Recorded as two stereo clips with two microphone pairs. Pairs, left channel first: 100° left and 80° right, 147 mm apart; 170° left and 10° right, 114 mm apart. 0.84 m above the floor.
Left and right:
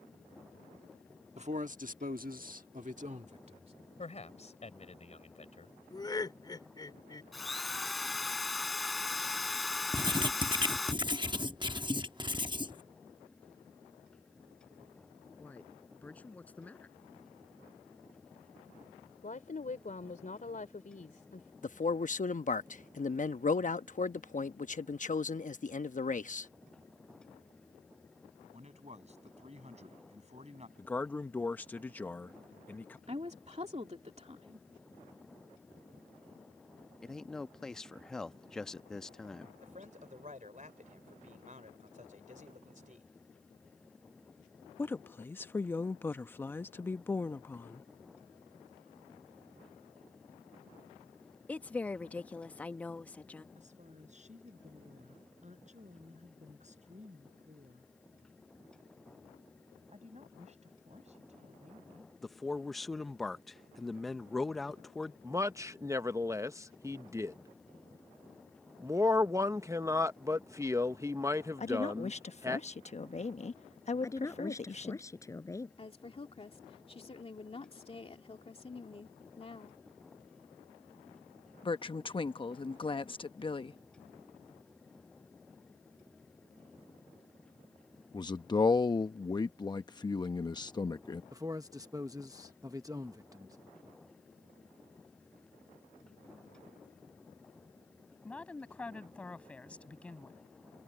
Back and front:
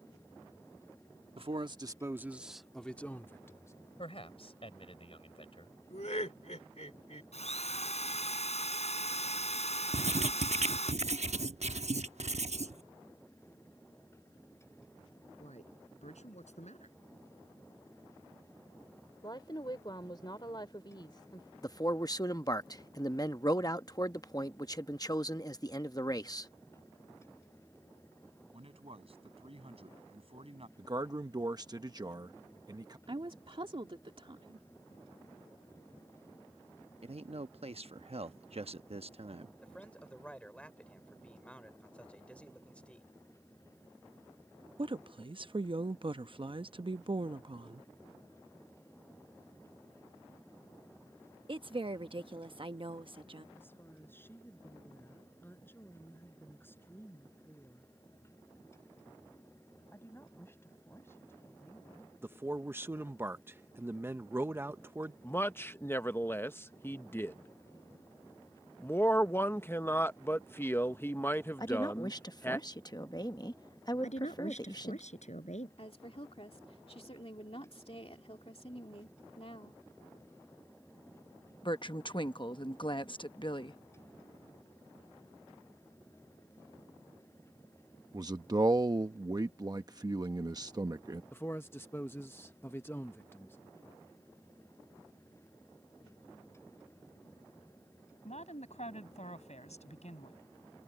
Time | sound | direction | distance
1.4 | a man speaking | 45° right | ?
4.0 | a man speaking | 140° left | ?
5.9 | laughter | 160° left | ?
7.3 | a drill | 170° right | ?
9.9 | writing | 25° right | ?
15.4 | a man speaking | straight behind | ?
19.2 | a woman speaking | 120° left | ?
21.6 | a man speaking | 120° left | ?
28.5 | a man speaking | 40° right | ?
30.8 | a man speaking | 25° left | ?
33.1 | a woman speaking | 45° right | ?
37.0 | a man speaking | 10° left | ?
39.6 | a man speaking | 110° right | ?
44.8 | a woman speaking | 20° left | ?
51.5 | a woman speaking | 20° left | ?
53.5 | a woman speaking | 120° right | ?
59.9 | a woman speaking | 120° right | ?
62.2 | a man speaking | 5° left | ?
65.2 | a man speaking | 135° right | ?
71.6 | a woman speaking | 125° left | ?
74.0 | a woman speaking | 165° left | ?
75.8 | a woman speaking | 145° left | ?
81.6 | a woman speaking | 145° left | ?
88.1 | a man speaking | 40° left | ?
91.3 | a man speaking | 130° right | ?
98.2 | a woman speaking | straight behind | ?